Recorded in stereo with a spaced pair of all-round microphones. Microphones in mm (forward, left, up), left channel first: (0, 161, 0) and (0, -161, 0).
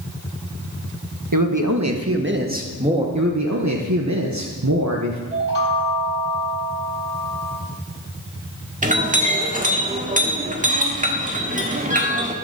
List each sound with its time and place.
1.3 s a man speaking: 80° right, 1.3 m; by 3.0 s 15° right (ahead or behind), 1.9 m
3.1 s a man speaking: 60° right (ahead or behind), 1.1 m
5.3 s a chime: 20° right (ahead or behind), 3 m
8.8 s a clink: 25° right (ahead or behind), 1.7 m